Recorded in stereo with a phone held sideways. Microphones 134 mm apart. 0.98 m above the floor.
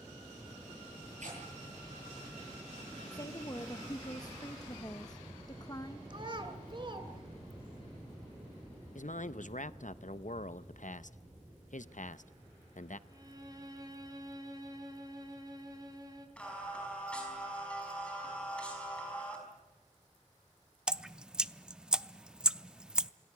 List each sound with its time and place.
1.2 s tearing paper: 65° right (ahead or behind), 9.5 m
3.1 s a woman speaking: 30° left (ahead or behind), 0.8 m
6.1 s a child speaking: 35° right (ahead or behind), 3 m
8.9 s a man speaking: 70° left (ahead or behind), 0.6 m
13.1 s a violin: 30° right (ahead or behind), 3 m
16.4 s singing: 10° left (ahead or behind), 5 m
20.9 s dripping: 5° right (ahead or behind), 0.5 m